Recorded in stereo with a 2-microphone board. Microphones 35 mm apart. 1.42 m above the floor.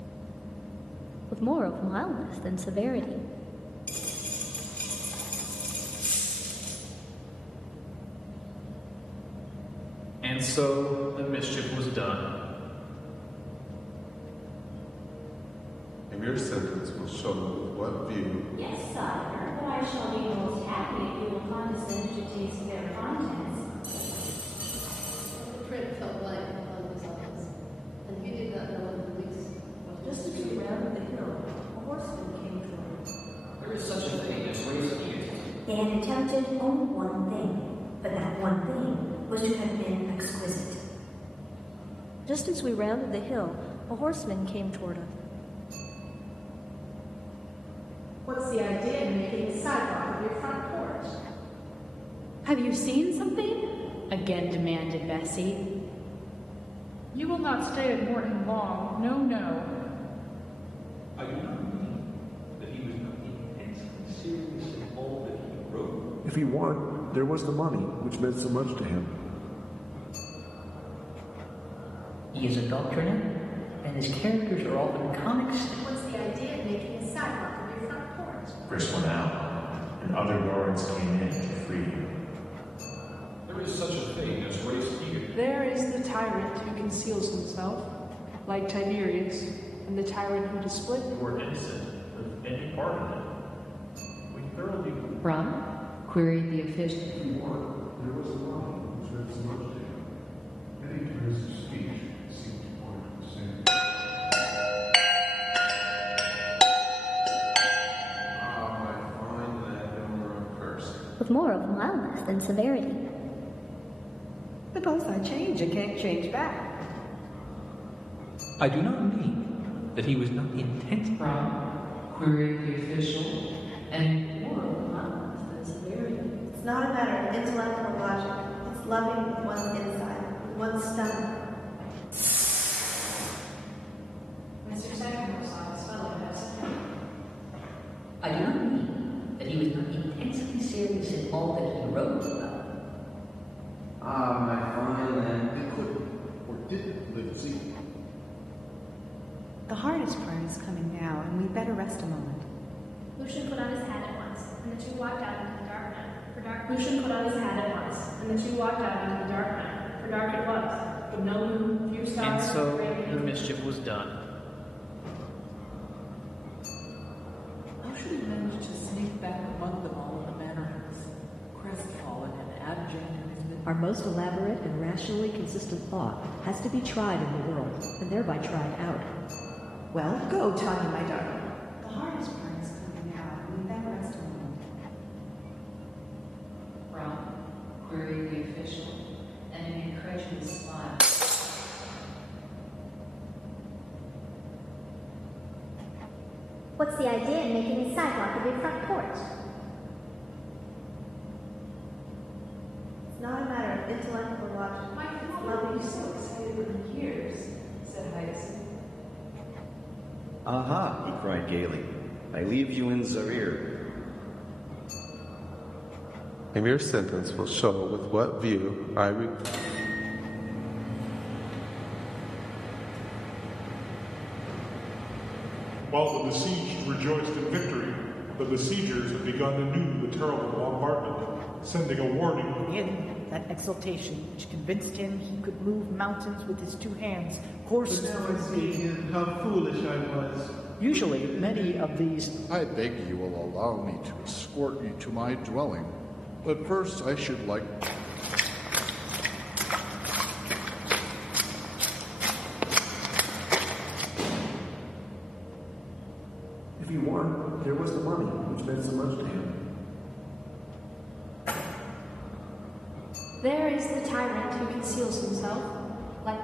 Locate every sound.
1.3 s a woman speaking: 15° left (ahead or behind), 0.6 m
3.9 s a dropped coin: 50° left (ahead or behind), 1.6 m
10.2 s a man speaking: 20° left (ahead or behind), 1.9 m
16.1 s a man speaking: 5° left (ahead or behind), 1.9 m
18.6 s a woman speaking: 65° right (ahead or behind), 4.5 m
23.8 s a dropped coin: 45° right (ahead or behind), 4 m
25.4 s a woman speaking: 5° left (ahead or behind), 4.5 m
30.0 s a woman speaking: 45° right (ahead or behind), 3.5 m
33.6 s a man speaking: 85° right, 3.5 m
35.7 s a woman speaking: 50° right (ahead or behind), 2.5 m
42.3 s a woman speaking: 20° left (ahead or behind), 0.6 m
48.3 s a woman speaking: 25° right (ahead or behind), 1.9 m
52.5 s a woman speaking: 25° right (ahead or behind), 1.1 m
57.1 s a woman speaking: 55° left (ahead or behind), 1.2 m
61.2 s a man speaking: 30° right (ahead or behind), 3.5 m
66.2 s a man speaking: 65° right (ahead or behind), 0.9 m
72.3 s a man speaking: 55° left (ahead or behind), 1.9 m
75.8 s a woman speaking: 10° right (ahead or behind), 3 m
78.7 s a man speaking: centre (ahead or behind), 4 m
83.5 s a man speaking: 60° right (ahead or behind), 2.5 m
85.3 s a woman speaking: 35° right (ahead or behind), 1.1 m
91.1 s a man speaking: 50° left (ahead or behind), 2.5 m
95.2 s a woman speaking: 10° left (ahead or behind), 0.7 m
97.0 s a man speaking: 45° right (ahead or behind), 5.5 m
100.8 s a man speaking: 45° right (ahead or behind), 5 m
103.7 s a chime: 15° left (ahead or behind), 1.4 m
108.3 s a man speaking: 25° right (ahead or behind), 3.5 m
111.2 s a woman speaking: 45° left (ahead or behind), 0.7 m
114.8 s a woman speaking: 35° left (ahead or behind), 1.0 m
118.6 s a man speaking: 10° left (ahead or behind), 1.1 m
121.2 s a woman speaking: 20° left (ahead or behind), 3 m
124.2 s a woman speaking: 10° left (ahead or behind), 3.5 m
126.5 s a woman speaking: 20° right (ahead or behind), 3 m
132.1 s a whoosh: 70° right (ahead or behind), 2.5 m
134.6 s a woman speaking: 55° right (ahead or behind), 4 m
136.6 s footsteps: 15° left (ahead or behind), 5.5 m; by 137.7 s 30° left (ahead or behind), 5 m
138.2 s a man speaking: 10° left (ahead or behind), 4 m
144.0 s a man speaking: 10° right (ahead or behind), 2.5 m
145.5 s a man speaking: 80° left, 1.4 m
149.7 s a woman speaking: 45° right (ahead or behind), 1.0 m
153.2 s a woman speaking: 35° right (ahead or behind), 2.5 m
156.7 s a woman speaking: 45° right (ahead or behind), 3 m
162.2 s a man speaking: 30° left (ahead or behind), 0.9 m
167.8 s a woman speaking: 60° left (ahead or behind), 1.6 m
173.7 s a man speaking: 35° left (ahead or behind), 0.7 m
179.9 s a woman speaking: 5° right (ahead or behind), 1.0 m
181.8 s a woman speaking: 5° right (ahead or behind), 4.5 m
186.9 s a woman speaking: 30° right (ahead or behind), 5.5 m
191.0 s breaking glass: 30° right (ahead or behind), 0.9 m
196.8 s a woman speaking: 35° right (ahead or behind), 0.9 m
203.0 s a woman speaking: 65° right (ahead or behind), 1.0 m
204.9 s a woman speaking: 40° right (ahead or behind), 4 m
210.5 s a man speaking: 70° right (ahead or behind), 0.9 m
216.6 s a man speaking: 30° right (ahead or behind), 0.5 m
219.4 s a microwave: 5° left (ahead or behind), 1.7 m
225.9 s a man speaking: 45° right (ahead or behind), 1.7 m
232.6 s a man speaking: 40° right (ahead or behind), 0.7 m
237.9 s a man speaking: 10° right (ahead or behind), 1.2 m
240.8 s a man speaking: 40° left (ahead or behind), 0.7 m
242.5 s a man speaking: 10° right (ahead or behind), 0.6 m
247.8 s a splash: 40° right (ahead or behind), 0.5 m
254.2 s an explosion: 30° right (ahead or behind), 1.8 m
256.8 s a man speaking: 80° right, 1.9 m
261.5 s keys jangling: 55° left (ahead or behind), 1.2 m
263.4 s a woman speaking: 25° right (ahead or behind), 2 m